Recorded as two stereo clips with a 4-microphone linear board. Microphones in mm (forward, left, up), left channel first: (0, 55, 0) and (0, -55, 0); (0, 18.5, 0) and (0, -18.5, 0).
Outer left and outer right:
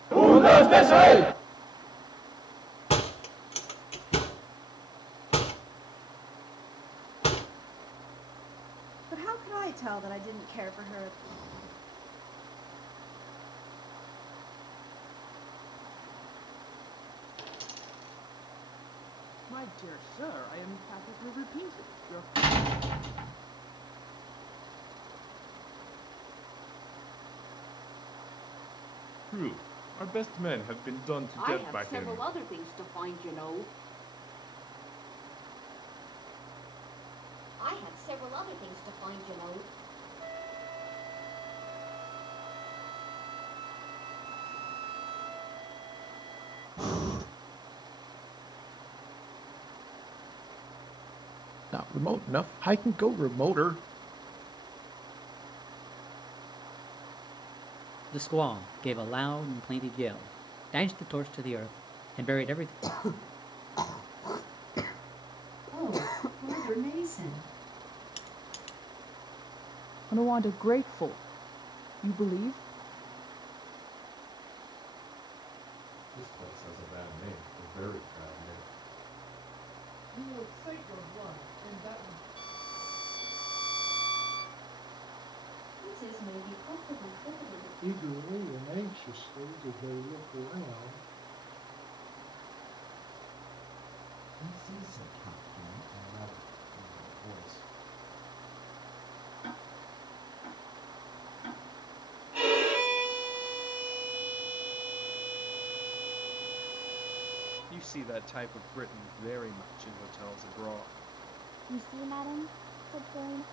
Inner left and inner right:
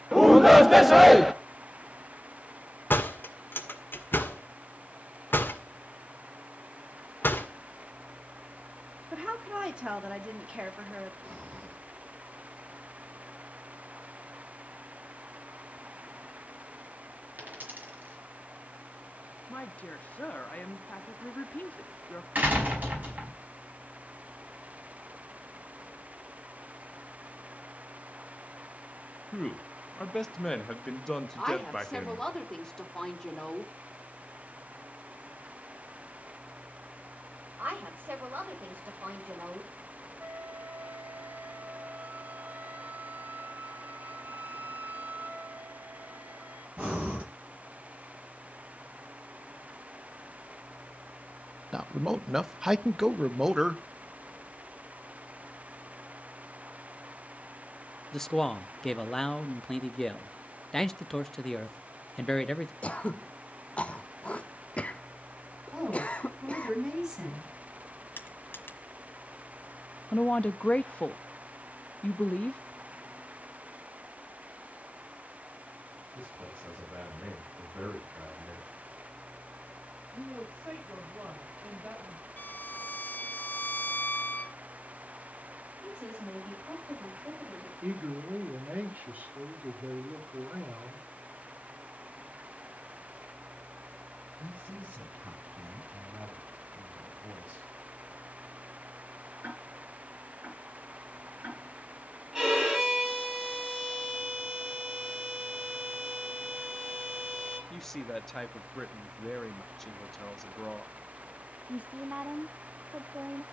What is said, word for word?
Un, dos, tres, ahí. But how could I tell that I didn't care for her? My dear sir, I am practically repeating your... True. Our best men have been done to death by him. I have several other things to find, you know. I have several other things to find, you know. Not remote enough. I can go remoter. The squaw gave a loud and plaintive yell, dashed the torch to the earth, and buried everything. Oh, Brother Mason. Onawandah grateful. You believe? This place has a bad name, a very bad name. You will excite your blood, and that will... Pieces may be possibly pivoted. Eagerly and anxiously did they look around. Let's see, said Captain in a rather feeble voice. You see that type of Briton very much in hotels abroad. You see, madam, said Selina,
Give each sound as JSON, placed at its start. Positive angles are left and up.
{"t": 0.1, "sound": "a shout", "side_deg": -5, "distance_m": 0.6}
{"t": 2.9, "sound": "a door slam", "side_deg": 70, "distance_m": 1.9}
{"t": 9.1, "sound": "a woman speaking", "side_deg": -25, "distance_m": 1.7}
{"t": 11.2, "sound": "breathing", "side_deg": -45, "distance_m": 8.5}
{"t": 17.4, "sound": "a dropped coin", "side_deg": -55, "distance_m": 4.0}
{"t": 19.5, "sound": "a woman speaking", "side_deg": 40, "distance_m": 1.0}
{"t": 22.4, "sound": "a door slam", "side_deg": -50, "distance_m": 5.0}
{"t": 29.3, "sound": "a man speaking", "side_deg": 10, "distance_m": 1.1}
{"t": 31.4, "sound": "a woman speaking", "side_deg": 15, "distance_m": 2.5}
{"t": 37.6, "sound": "a woman speaking", "side_deg": -60, "distance_m": 3.5}
{"t": 40.2, "sound": "a flute", "side_deg": -60, "distance_m": 1.3}
{"t": 46.8, "sound": "breathing", "side_deg": -40, "distance_m": 6.0}
{"t": 51.7, "sound": "a man speaking", "side_deg": -15, "distance_m": 0.5}
{"t": 58.1, "sound": "a man speaking", "side_deg": 10, "distance_m": 0.7}
{"t": 62.8, "sound": "throat clearing", "side_deg": 35, "distance_m": 0.6}
{"t": 65.7, "sound": "a woman speaking", "side_deg": -20, "distance_m": 6.0}
{"t": 68.2, "sound": "crushing", "side_deg": 80, "distance_m": 2.5}
{"t": 70.1, "sound": "a woman speaking", "side_deg": 30, "distance_m": 0.6}
{"t": 76.2, "sound": "a man speaking", "side_deg": -45, "distance_m": 5.0}
{"t": 80.1, "sound": "a woman speaking", "side_deg": -35, "distance_m": 4.5}
{"t": 82.4, "sound": "a violin", "side_deg": 50, "distance_m": 0.7}
{"t": 85.8, "sound": "a woman speaking", "side_deg": -20, "distance_m": 6.0}
{"t": 87.8, "sound": "a man speaking", "side_deg": -45, "distance_m": 2.0}
{"t": 94.4, "sound": "a man speaking", "side_deg": -45, "distance_m": 4.0}
{"t": 99.4, "sound": "ticking", "side_deg": -60, "distance_m": 6.0}
{"t": 102.3, "sound": "a violin", "side_deg": -15, "distance_m": 5.0}
{"t": 107.7, "sound": "a man speaking", "side_deg": 10, "distance_m": 1.0}
{"t": 111.7, "sound": "a woman speaking", "side_deg": -50, "distance_m": 1.4}